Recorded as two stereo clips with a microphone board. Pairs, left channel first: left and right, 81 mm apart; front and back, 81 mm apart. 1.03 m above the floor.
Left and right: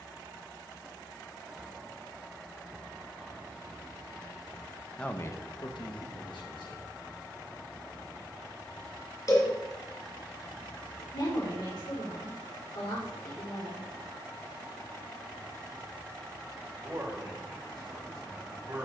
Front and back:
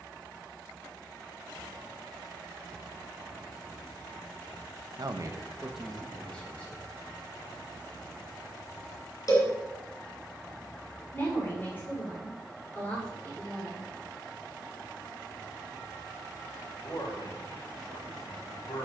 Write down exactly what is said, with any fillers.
Realmente, um pouquinho de informação. Memory makes the world, philosophy learn. Word.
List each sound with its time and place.
5.0 s a man speaking: 165° left, 0.9 m; by 6.9 s 70° left, 2.5 m
9.3 s a cowbell: 45° left, 3 m
11.1 s a woman speaking: 65° left, 4 m
16.8 s a man speaking: 25° right, 2.5 m